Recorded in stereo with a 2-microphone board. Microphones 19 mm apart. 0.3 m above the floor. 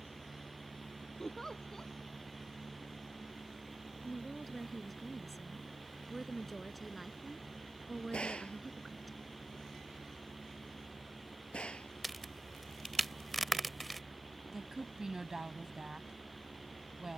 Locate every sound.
1.2 s a giggle: 30° left (ahead or behind)
4.0 s a woman speaking: centre (ahead or behind)
8.1 s a gunshot: 80° left
12.0 s a crack: 5° left (ahead or behind)
14.5 s a woman speaking: 35° right (ahead or behind)